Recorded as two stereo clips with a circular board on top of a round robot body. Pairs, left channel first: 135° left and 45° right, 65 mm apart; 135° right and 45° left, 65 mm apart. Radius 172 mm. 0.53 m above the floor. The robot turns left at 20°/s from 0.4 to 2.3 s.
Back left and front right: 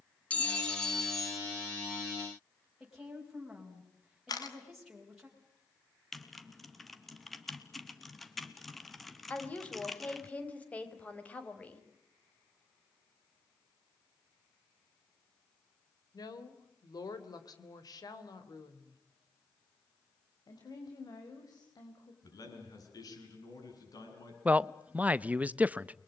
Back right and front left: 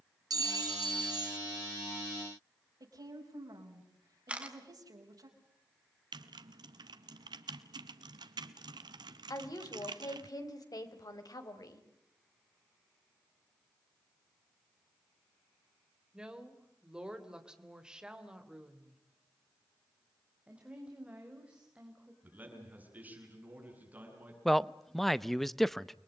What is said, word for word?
It came from Rome. It has a history which I... As usual, Hay pinned his faith upon the cavalry. No, Lord Luxmore shall not ruin me. Entering to Marius and... The Lenin has issued an order to dynamite... Well, my view is different.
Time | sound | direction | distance
0.3 | a clink | 65° left | 0.8 m
2.8 | a woman speaking | 40° left | 5.5 m
4.3 | a camera shutter | 120° left | 3.5 m
6.1 | typing on a keyboard | 50° left | 0.8 m
9.3 | a woman speaking | 155° right | 4 m
16.1 | a woman speaking | 125° left | 3.5 m
20.5 | a woman speaking | 120° left | 4.5 m
22.2 | a man speaking | 110° left | 9 m
24.4 | a man speaking | 50° right | 0.9 m